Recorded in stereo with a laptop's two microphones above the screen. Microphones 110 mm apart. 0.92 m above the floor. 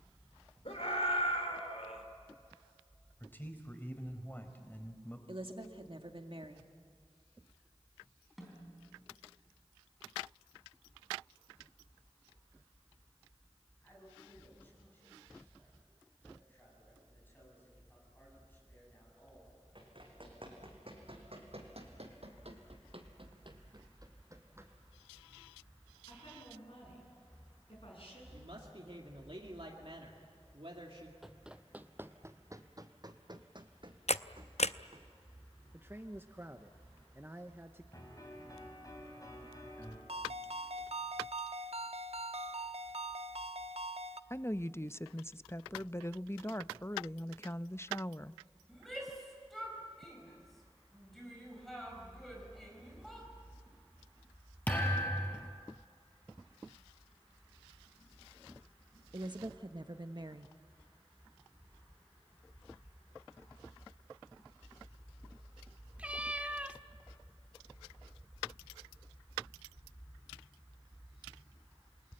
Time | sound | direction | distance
0.7 | a scream | 65° left (ahead or behind) | 3 m
3.2 | a man speaking | 20° left (ahead or behind) | 4 m
5.3 | a woman speaking | 55° right (ahead or behind) | 2 m
8.4 | a snare drum | centre (ahead or behind) | 4 m
13.8 | a man speaking | 20° left (ahead or behind) | 7.5 m
19.8 | running footsteps | 50° right (ahead or behind) | 4.5 m
26.1 | a woman speaking | 55° left (ahead or behind) | 8.5 m
28.3 | a woman speaking | 60° right (ahead or behind) | 2 m
31.2 | running footsteps | centre (ahead or behind) | 1.2 m
34.1 | a camera shutter | 80° left | 0.5 m
35.7 | a man speaking | 20° right (ahead or behind) | 0.9 m
37.9 | a piano | 35° left (ahead or behind) | 3 m
40.1 | a ringtone | 65° right (ahead or behind) | 0.7 m
44.3 | a woman speaking | 25° left (ahead or behind) | 0.5 m
48.7 | a shout | centre (ahead or behind) | 5 m
54.7 | a thud | 15° left (ahead or behind) | 3.5 m
59.1 | a woman speaking | 45° right (ahead or behind) | 0.8 m
66.0 | a cat meowing | 10° right (ahead or behind) | 1.0 m